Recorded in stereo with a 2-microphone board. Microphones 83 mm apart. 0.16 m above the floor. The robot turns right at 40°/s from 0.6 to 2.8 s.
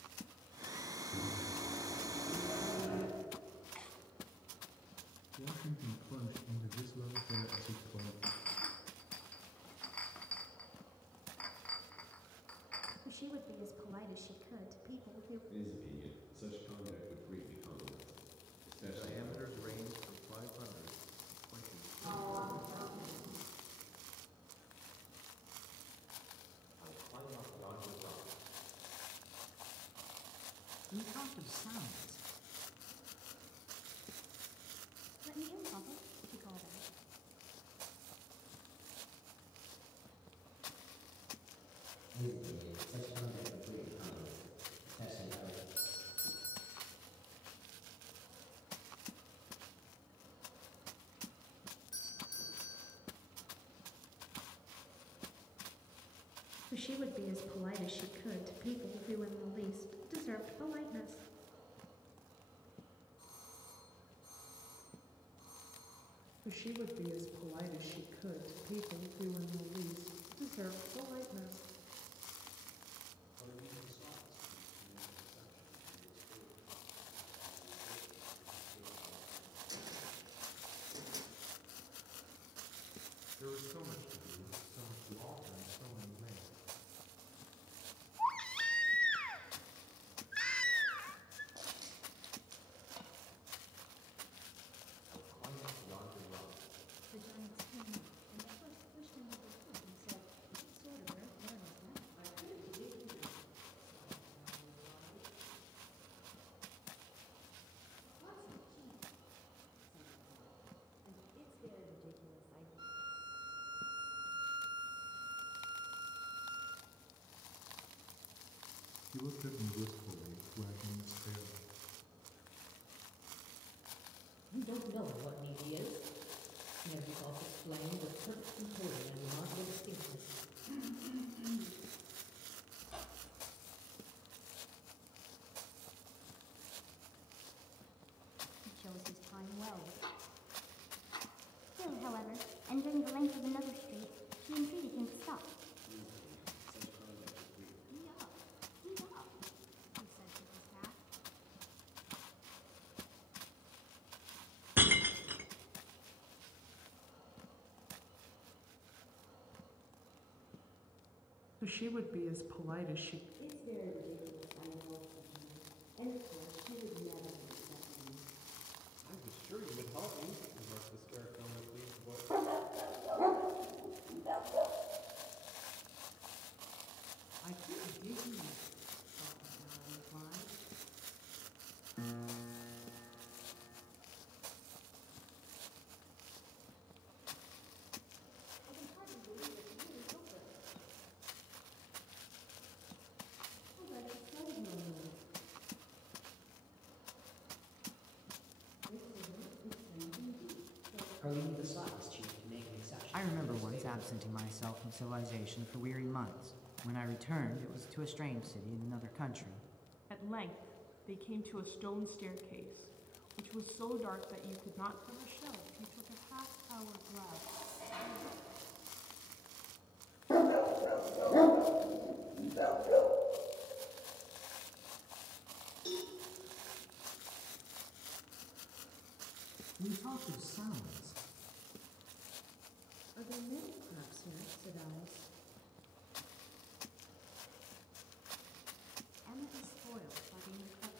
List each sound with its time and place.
1.1 s a microwave: 35° right, 7 m; by 3.0 s 35° left, 7 m
3.7 s tearing paper: 15° left (ahead or behind), 1.0 m
5.4 s a man speaking: 50° left (ahead or behind), 2 m
7.2 s a clink: 15° left (ahead or behind), 0.7 m
13.1 s a woman speaking: 35° right (ahead or behind), 2.0 m
15.5 s a man speaking: 5° left (ahead or behind), 3 m
18.8 s a man speaking: 35° left (ahead or behind), 2.5 m
22.0 s a sliding door: 60° right (ahead or behind), 1.4 m
26.8 s a man speaking: 75° left (ahead or behind), 5 m
30.9 s a man speaking: 10° left (ahead or behind), 1.5 m
35.2 s a woman speaking: 15° right (ahead or behind), 1.1 m
42.1 s a man speaking: 60° left (ahead or behind), 8 m
45.8 s a doorbell: 20° left (ahead or behind), 2.0 m
51.9 s a doorbell: 50° left (ahead or behind), 3 m
56.7 s a woman speaking: 5° left (ahead or behind), 2 m
63.2 s a doorbell: 75° left (ahead or behind), 7 m
66.5 s a woman speaking: 40° right (ahead or behind), 2.5 m
73.4 s a man speaking: 60° left (ahead or behind), 6.5 m
79.7 s a cupboard door: 50° right (ahead or behind), 1.3 m
83.4 s a man speaking: 35° right (ahead or behind), 3 m
88.2 s a baby crying: 15° left (ahead or behind), 0.7 m
91.5 s crushing: 55° right (ahead or behind), 1.8 m
95.1 s a man speaking: 40° left (ahead or behind), 4.5 m
97.1 s a woman speaking: 10° right (ahead or behind), 3 m
102.1 s a woman speaking: 35° left (ahead or behind), 8.5 m
108.2 s a woman speaking: 55° left (ahead or behind), 3 m
111.3 s a woman speaking: 5° right (ahead or behind), 4.5 m
112.8 s a violin: 60° right (ahead or behind), 0.6 m
119.1 s a man speaking: 40° left (ahead or behind), 1.8 m
124.5 s a man speaking: 70° left (ahead or behind), 3 m
130.7 s throat clearing: 40° right (ahead or behind), 4.5 m
132.8 s a squeak: 10° right (ahead or behind), 1.4 m
138.7 s a woman speaking: 5° left (ahead or behind), 1.2 m
140.0 s ticking: 65° left (ahead or behind), 0.9 m
141.8 s a woman speaking: 20° left (ahead or behind), 1.1 m
145.9 s a man speaking: 35° right (ahead or behind), 3.5 m
147.9 s a woman speaking: 20° left (ahead or behind), 1.1 m
154.8 s breaking glass: 25° right (ahead or behind), 0.5 m
161.6 s a woman speaking: 25° right (ahead or behind), 1.4 m
163.4 s a woman speaking: 55° left (ahead or behind), 3.5 m
169.0 s a man speaking: 10° left (ahead or behind), 4.5 m
172.3 s a dog barking: 30° right (ahead or behind), 1.6 m
177.4 s a woman speaking: 30° left (ahead or behind), 1.9 m
182.0 s a piano: 25° left (ahead or behind), 1.1 m
188.7 s a woman speaking: 55° left (ahead or behind), 4.5 m
193.8 s a woman speaking: 45° left (ahead or behind), 1.9 m
198.9 s a woman speaking: 40° left (ahead or behind), 4 m
201.2 s a man speaking: 10° right (ahead or behind), 4.5 m
203.1 s a man speaking: 5° right (ahead or behind), 1.0 m
210.1 s a woman speaking: 20° left (ahead or behind), 1.2 m
215.1 s a woman speaking: 25° right (ahead or behind), 1.5 m
217.3 s dishes clattering: 10° left (ahead or behind), 7 m
220.3 s a dog barking: 50° left (ahead or behind), 1.5 m
225.8 s a cowbell: 70° left (ahead or behind), 6.5 m
229.8 s a man speaking: 35° right (ahead or behind), 1.7 m
233.2 s a woman speaking: 60° left (ahead or behind), 2.5 m
239.2 s a woman speaking: 25° right (ahead or behind), 1.6 m